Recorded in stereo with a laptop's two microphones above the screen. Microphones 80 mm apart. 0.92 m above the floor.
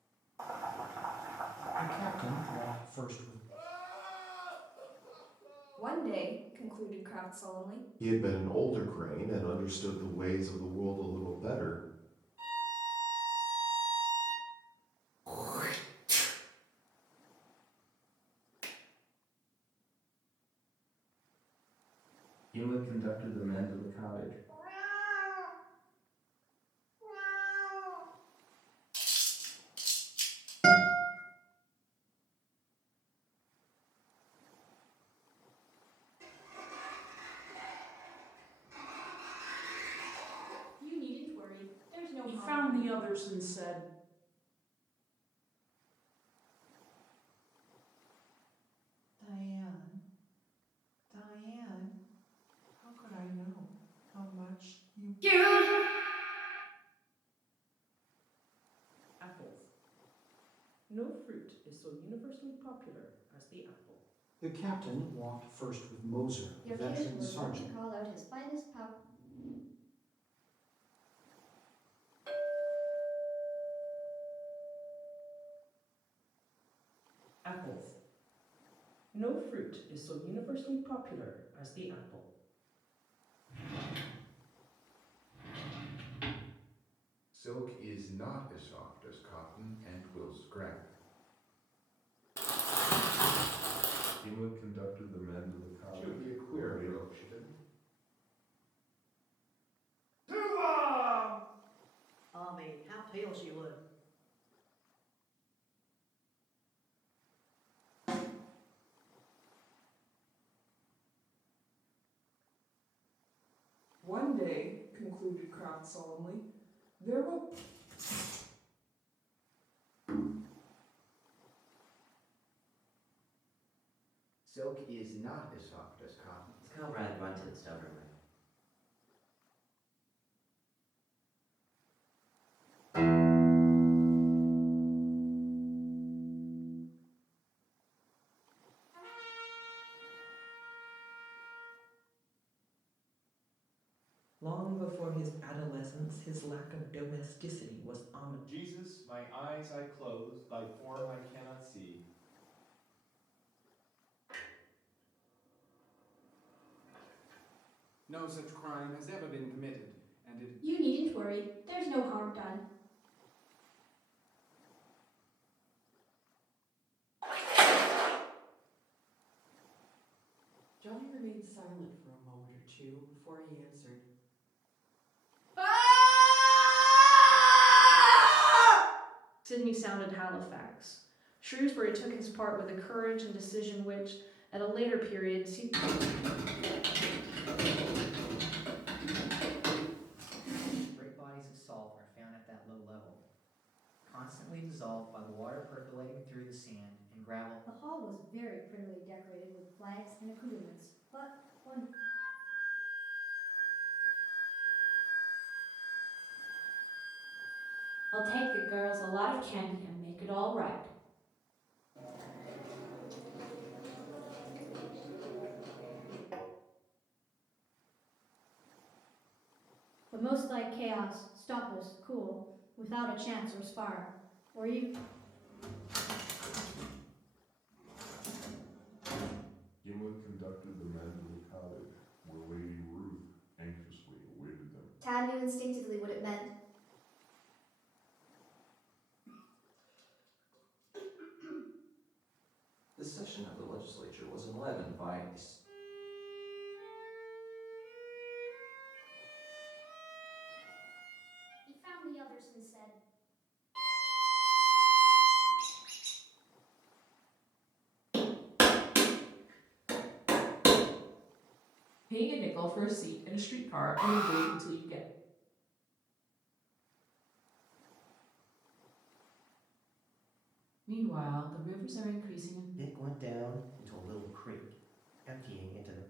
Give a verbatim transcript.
The captain walked first with me. One day, concluded Kraft solemnly, he had been an older crane and understood the ways of the world a little better. Gimli conducted the men to the cottage. You needn't worry. There's no He harm. Found the others and said, Diane, Diane, how could I know how much you... You! Apples. No fruit is so universally popular as the apple. The captain walked first with Moser, the veteran sergeant. To call out his finest pup. Apples. No fruit is so universally popular as the apple. Silk is not as soft as cotton and will scrap. Gimli conducted the men to the cottage. She would be a queer hero, she didn't. Tuva! I mean, how pale she would. One day, concluded Kraft solemnly, there will... Silk is not as soft as cotton. His comrade grunted stubbornly. Long before his adolescence, his lack of domesticity was ominous. Jesus, my eyes I close, thy form I cannot see. No such crime has ever been committed, and it... You needn't worry. There's no harm done. Johnny remained silent for a moment or two before he answered. Sidney sounded Halifax. Shrewsbury took his part with a courage and decision which, at a later period, seemed... Great bodies of salt are found at that low level, constantly dissolved by the water percolating through the sand and gravel. The hall was very prettily decorated with flags and accoutrements, but one... I'll take the girls a lot of candy and make it all right. But most like chaos, stop us cool, without a chance or spar, or even... Gimli conducted the men to the cottage, where Lady Ruth anxiously awaited them. Tad knew instinctively what it meant. This session of the legislature was enlivened by a He found the others and said, paying a nickel for a seat in a streetcar and you wait until you get it. Meanwhile, the rivers are increasing and Dick went down into a little creek, emptying into the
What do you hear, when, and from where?
0.4 s boiling: 40° right (ahead or behind), 0.8 m
1.8 s a man speaking: 70° left (ahead or behind), 0.5 m
3.5 s crying: 30° left (ahead or behind), 0.7 m
5.8 s a woman speaking: 5° left (ahead or behind), 1.0 m
8.0 s a man speaking: 30° left (ahead or behind), 0.6 m
12.4 s a violin: 35° right (ahead or behind), 1.4 m
15.3 s throat clearing: 55° right (ahead or behind), 0.7 m
18.6 s a finger snap: 30° left (ahead or behind), 1.4 m
22.5 s a man speaking: 20° right (ahead or behind), 2.0 m
24.5 s a cat meowing: centre (ahead or behind), 0.7 m
28.9 s chewing: 15° left (ahead or behind), 1.2 m
30.6 s a guitar: 10° left (ahead or behind), 0.7 m
36.2 s a sliding door: 35° right (ahead or behind), 0.5 m
40.8 s a woman speaking: 55° right (ahead or behind), 0.9 m
42.3 s a woman speaking: 30° right (ahead or behind), 0.7 m
49.2 s a woman speaking: 20° right (ahead or behind), 1.4 m
55.2 s singing: 25° right (ahead or behind), 1.0 m
59.2 s a woman speaking: 25° right (ahead or behind), 0.9 m
64.4 s a man speaking: centre (ahead or behind), 1.0 m
66.6 s a woman speaking: 10° right (ahead or behind), 0.9 m
69.0 s a whoosh: 55° right (ahead or behind), 1.4 m
72.3 s a clink: 45° right (ahead or behind), 1.0 m
77.4 s a woman speaking: 10° right (ahead or behind), 2.0 m
83.5 s a drawer: 20° right (ahead or behind), 1.1 m
87.3 s a man speaking: 15° left (ahead or behind), 0.7 m
92.4 s crumpling: 35° left (ahead or behind), 0.5 m
94.2 s a man speaking: 25° right (ahead or behind), 1.5 m
95.9 s a man speaking: 50° right (ahead or behind), 1.0 m
100.3 s a shout: 65° right (ahead or behind), 1.1 m
102.3 s a man speaking: 5° left (ahead or behind), 1.1 m
108.1 s a snare drum: 5° left (ahead or behind), 0.6 m
114.0 s a woman speaking: 35° right (ahead or behind), 0.9 m
117.5 s tearing paper: 40° left (ahead or behind), 0.9 m
120.1 s knocking: centre (ahead or behind), 0.8 m
124.5 s a man speaking: 15° left (ahead or behind), 1.2 m
126.6 s a man speaking: 5° right (ahead or behind), 1.7 m
132.9 s a guitar: 40° right (ahead or behind), 1.8 m
138.9 s a trumpet: 25° left (ahead or behind), 1.5 m
144.4 s a woman speaking: 30° right (ahead or behind), 0.6 m
148.5 s a man speaking: 5° left (ahead or behind), 1.6 m
151.0 s a cowbell: 5° left (ahead or behind), 0.8 m
154.3 s a clunk: 50° right (ahead or behind), 0.8 m
158.1 s a man speaking: 15° right (ahead or behind), 1.0 m
160.6 s a woman speaking: 55° right (ahead or behind), 1.1 m
167.2 s a splash: 70° right (ahead or behind), 0.9 m
170.8 s a woman speaking: 50° right (ahead or behind), 1.3 m
175.6 s a shout: 10° right (ahead or behind), 1.0 m
179.4 s a woman speaking: 10° left (ahead or behind), 0.6 m
185.7 s typing on a keyboard: 25° right (ahead or behind), 0.8 m
191.0 s a man speaking: 10° right (ahead or behind), 1.1 m
197.7 s a woman speaking: 25° left (ahead or behind), 1.0 m
201.9 s a flute: 10° right (ahead or behind), 1.2 m
208.1 s a woman speaking: 30° right (ahead or behind), 1.4 m
211.9 s chewing: 55° right (ahead or behind), 0.8 m
216.3 s tapping: 10° right (ahead or behind), 0.6 m
220.1 s a woman speaking: 20° right (ahead or behind), 1.3 m
224.9 s a cupboard door: 5° left (ahead or behind), 0.9 m
229.8 s a man speaking: 60° left (ahead or behind), 0.6 m
235.0 s a woman speaking: 55° right (ahead or behind), 1.1 m
239.3 s a cough: 35° left (ahead or behind), 1.1 m
241.2 s throat clearing: 5° right (ahead or behind), 1.9 m
243.0 s a man speaking: 40° right (ahead or behind), 1.8 m
245.6 s a violin: centre (ahead or behind), 1.6 m
251.7 s a woman speaking: 10° right (ahead or behind), 1.6 m
253.8 s a violin: 5° left (ahead or behind), 0.8 m
255.6 s a squeak: 30° right (ahead or behind), 1.3 m
258.1 s hammering: 30° right (ahead or behind), 0.6 m
262.1 s a woman speaking: 40° left (ahead or behind), 1.0 m
264.0 s an alarm: 20° left (ahead or behind), 1.0 m
270.9 s a woman speaking: 50° right (ahead or behind), 1.3 m
272.8 s a man speaking: 20° right (ahead or behind), 0.7 m